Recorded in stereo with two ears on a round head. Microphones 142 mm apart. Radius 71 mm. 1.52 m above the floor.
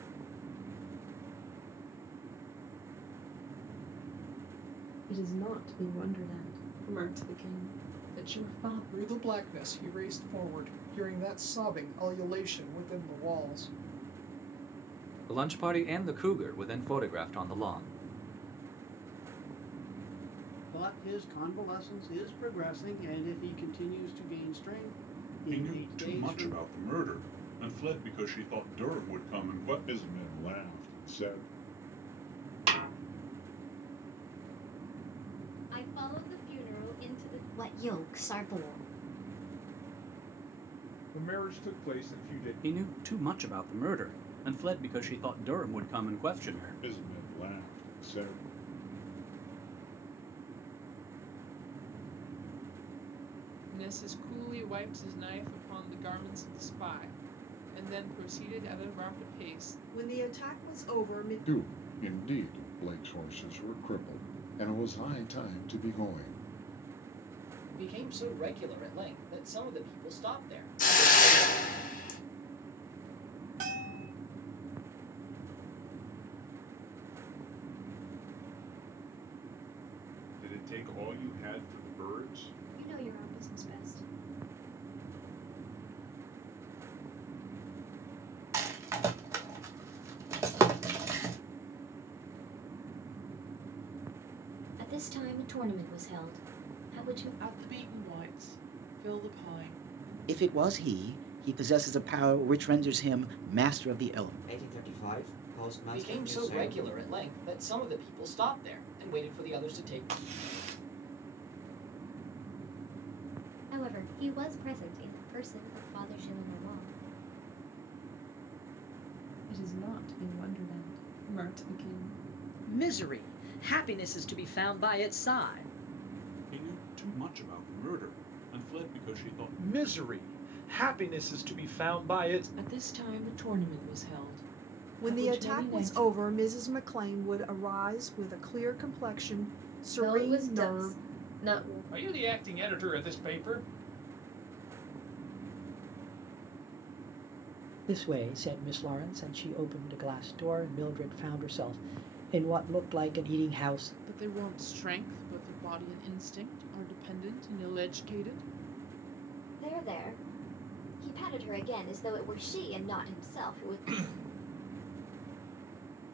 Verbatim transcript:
It is not to be wondered at, remarked the king, that your father... Through the blackness he raced forward, hearing that sobbing ululation within the walls. The lunch party and the cougar were then photographed on the lawn. But his convalescence is progressing, and if he continues to gain strength... He knew too much about the murder, and fled because she thought Durham would come, and what his men laughed and said... I followed the funeral into the... What yokes are born? The marriage took place in a few days... He knew too much about the murder, and fled because she thought Durham would come and question her. His men laughed and said... Nessus coolly wiped his knife upon the garments of the spy, and then proceeded at a rapid pace. When the attack was over... Two, indeed, of Blake's horses were crippled, and it was high time to be going. It became so regular at length that some of the people stopped there. Did it take all you had for the birds? You know your own business best. At this time a tournament was held, at which... At the beaten whites, fill the pie. If it was he, he possesses a power which renders him master of the element. eighteen thirty-five, postmaster... It became so regular at length that some of the people stopped there and waited for the others to take... However, he was present in the person of Father Gillenormand. It is not to be wondered at, remarked the king. Misery! Happiness is to be found by its side. He knew too much about the murder, and fled because she thought... Misery! Happiness is to be found by its... At this time a tournament was held. When the attack was over, Missus McLean would arise with a clear complexion, serene nerve... Not... Are you the acting editor of this paper? This way, said Miss Lawrence, and she opened a glass door, and Mildred found herself in what looked like an eating house. But they want strength, both of body and instinct, are dependent and ill-educated. There, there. He patted her again as though it were she and not himself who was...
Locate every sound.
5.1 s a woman speaking: 40° left (ahead or behind), 0.9 m; by 8.8 s 35° right (ahead or behind), 2 m
8.9 s a woman speaking: 55° right (ahead or behind), 2.0 m
15.3 s a man speaking: centre (ahead or behind), 0.9 m
20.7 s a man speaking: 60° left (ahead or behind), 1.0 m
25.5 s a man speaking: 55° right (ahead or behind), 1.7 m
29.9 s a man speaking: 45° left (ahead or behind), 1.0 m
32.7 s a snare drum: 40° right (ahead or behind), 2.5 m
35.7 s a woman speaking: 50° left (ahead or behind), 1.8 m
37.6 s a woman speaking: 20° left (ahead or behind), 1.3 m
41.1 s a man speaking: 55° left (ahead or behind), 0.7 m
42.6 s a man speaking: 15° right (ahead or behind), 0.7 m
46.8 s a man speaking: 40° left (ahead or behind), 1.0 m
53.7 s a woman speaking: 40° right (ahead or behind), 0.9 m
59.9 s a woman speaking: 60° left (ahead or behind), 1.8 m
61.5 s a man speaking: 40° left (ahead or behind), 0.8 m
67.7 s a man speaking: 50° right (ahead or behind), 2.5 m
70.8 s a hiss: 55° left (ahead or behind), 0.9 m
73.6 s a bell: 50° right (ahead or behind), 1.4 m
80.4 s a man speaking: 25° right (ahead or behind), 1.9 m
82.8 s a woman speaking: 50° right (ahead or behind), 3 m
88.5 s a rattle: 20° right (ahead or behind), 1.0 m
94.8 s a woman speaking: 70° right (ahead or behind), 1.6 m
97.4 s a woman speaking: 75° right (ahead or behind), 1.6 m
100.3 s a man speaking: 75° right (ahead or behind), 0.6 m
104.5 s a man speaking: 40° left (ahead or behind), 1.5 m
105.9 s a man speaking: 50° right (ahead or behind), 3 m
110.1 s a crack: 40° right (ahead or behind), 1.1 m
113.7 s a woman speaking: 50° right (ahead or behind), 2 m
119.5 s a woman speaking: 5° left (ahead or behind), 1.9 m
122.7 s a man speaking: 65° left (ahead or behind), 0.6 m
126.5 s a man speaking: 35° right (ahead or behind), 1.0 m
129.6 s a man speaking: 15° right (ahead or behind), 0.9 m
132.6 s a woman speaking: 65° right (ahead or behind), 1.6 m
135.0 s a woman speaking: 20° right (ahead or behind), 0.6 m
139.9 s a woman speaking: 55° right (ahead or behind), 2.0 m
141.9 s a man speaking: 30° right (ahead or behind), 1.7 m
147.9 s a man speaking: 25° right (ahead or behind), 0.8 m
154.1 s a woman speaking: 50° right (ahead or behind), 0.6 m
159.6 s a woman speaking: 35° left (ahead or behind), 1.7 m
163.9 s throat clearing: 30° right (ahead or behind), 0.5 m